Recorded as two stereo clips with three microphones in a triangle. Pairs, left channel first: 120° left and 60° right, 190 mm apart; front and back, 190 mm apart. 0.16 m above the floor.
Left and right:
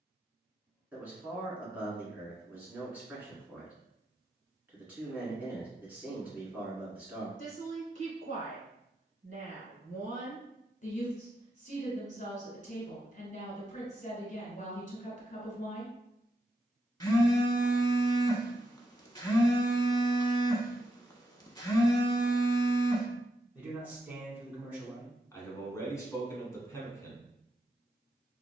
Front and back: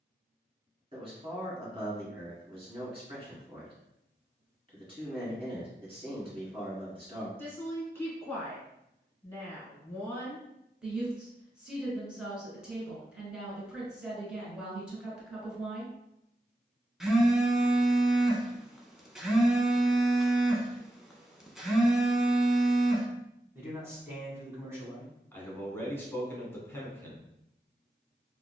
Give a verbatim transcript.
that was far above the earth was no expression for it. To the two men in it, it seemed to be far above the stars. Cicely, keep quiet. Now, one. The youths seated themselves at the table, and now the prince said again, while he took up the cup of wine, They do not stand for the commercial line. I have already spoken of the pemmican.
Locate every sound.
0.9 s a man speaking: 135° right, 1.6 m
7.4 s a woman speaking: 75° right, 1.6 m
10.8 s a woman speaking: 95° left, 1.4 m
17.0 s a phone buzzing: 95° left, 0.6 m
23.6 s a man speaking: 125° right, 1.2 m
25.3 s a man speaking: 65° left, 1.1 m